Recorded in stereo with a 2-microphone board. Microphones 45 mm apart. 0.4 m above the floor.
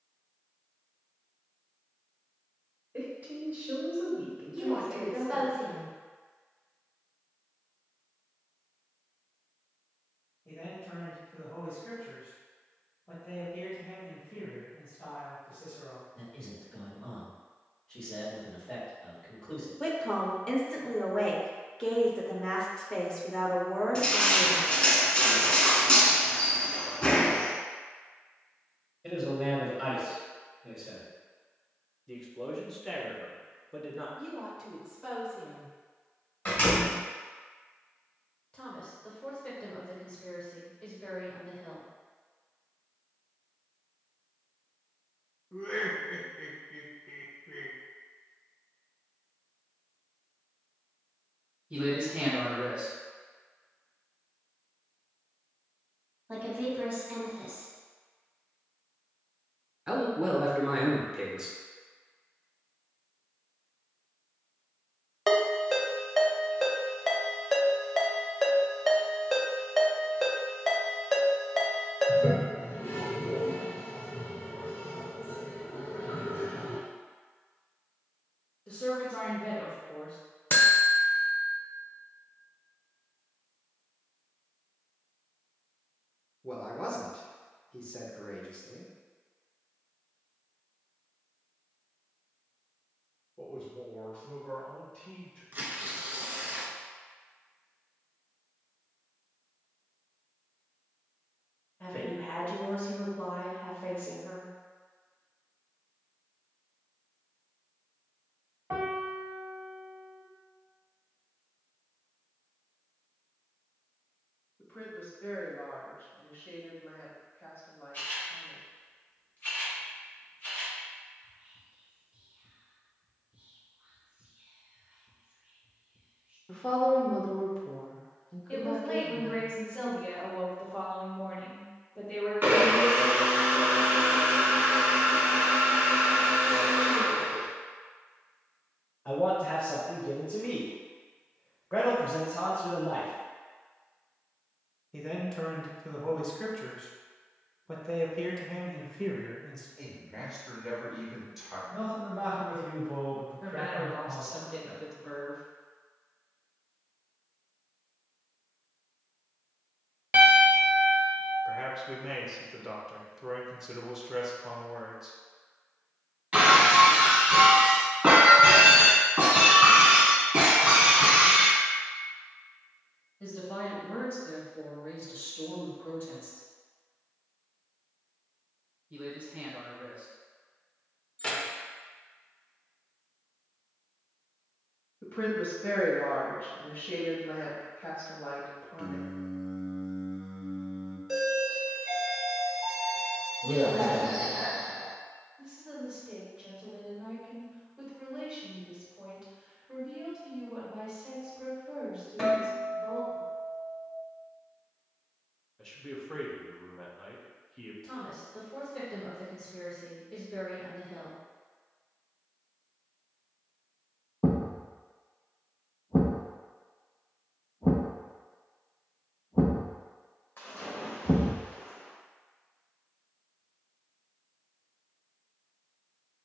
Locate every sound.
2.9 s a woman speaking: 50° right (ahead or behind), 1.8 m
4.5 s a woman speaking: 15° right (ahead or behind), 1.3 m
10.4 s a man speaking: 50° left (ahead or behind), 1.9 m
16.1 s a man speaking: 20° left (ahead or behind), 1.6 m
19.8 s a woman speaking: 15° left (ahead or behind), 0.9 m
23.9 s crushing: 25° left (ahead or behind), 0.7 m
29.0 s a man speaking: 10° right (ahead or behind), 1.5 m
32.1 s a man speaking: 5° left (ahead or behind), 0.8 m
34.2 s a woman speaking: 10° right (ahead or behind), 1.1 m
36.5 s a door slam: 40° left (ahead or behind), 1.4 m
38.5 s a woman speaking: 25° left (ahead or behind), 1.4 m
45.5 s laughter: 30° left (ahead or behind), 0.8 m
51.7 s a man speaking: 25° right (ahead or behind), 1.2 m
56.3 s a woman speaking: 45° right (ahead or behind), 1.8 m
59.9 s a man speaking: 20° right (ahead or behind), 0.8 m
65.3 s a ringtone: 5° left (ahead or behind), 0.6 m
72.1 s a toilet flushing: 75° left (ahead or behind), 1.1 m
78.7 s a woman speaking: 30° left (ahead or behind), 0.8 m
80.5 s a buzzer: 50° left (ahead or behind), 0.6 m
86.4 s a man speaking: 25° left (ahead or behind), 0.8 m
93.4 s a man speaking: 30° left (ahead or behind), 1.3 m
95.5 s tearing paper: 45° right (ahead or behind), 0.7 m
101.8 s a woman speaking: 50° left (ahead or behind), 1.3 m
108.7 s a piano: 75° right (ahead or behind), 1.1 m
114.6 s a woman speaking: 55° left (ahead or behind), 2.0 m
117.9 s a camera shutter: 45° left (ahead or behind), 1.8 m
121.2 s whispering: 30° right (ahead or behind), 0.9 m
126.5 s a woman speaking: 20° left (ahead or behind), 0.8 m
128.5 s a woman speaking: 30° left (ahead or behind), 1.4 m
132.4 s a blender: 55° right (ahead or behind), 1.0 m
139.1 s a man speaking: 30° left (ahead or behind), 1.3 m
144.9 s a man speaking: 10° left (ahead or behind), 0.9 m
149.8 s a man speaking: 5° right (ahead or behind), 1.2 m
151.7 s a man speaking: 35° right (ahead or behind), 1.5 m
153.4 s a woman speaking: 5° right (ahead or behind), 1.2 m
160.1 s a piano: 50° right (ahead or behind), 0.7 m
161.4 s a man speaking: 10° right (ahead or behind), 0.8 m
166.3 s breaking glass: 30° right (ahead or behind), 1.7 m
173.2 s a woman speaking: 45° left (ahead or behind), 1.8 m
178.9 s a man speaking: 35° right (ahead or behind), 0.9 m
181.2 s keys jangling: 25° left (ahead or behind), 0.6 m
185.0 s a woman speaking: 50° left (ahead or behind), 1.8 m
188.8 s singing: 15° right (ahead or behind), 0.6 m
191.1 s a doorbell: 10° right (ahead or behind), 1.8 m
195.4 s a woman speaking: 20° right (ahead or behind), 1.7 m
202.2 s a guitar: 5° left (ahead or behind), 1.7 m
205.6 s a man speaking: 10° left (ahead or behind), 0.8 m
207.8 s a woman speaking: 10° left (ahead or behind), 1.3 m
214.2 s a thud: 65° left (ahead or behind), 1.1 m
220.4 s a splash: 55° left (ahead or behind), 1.1 m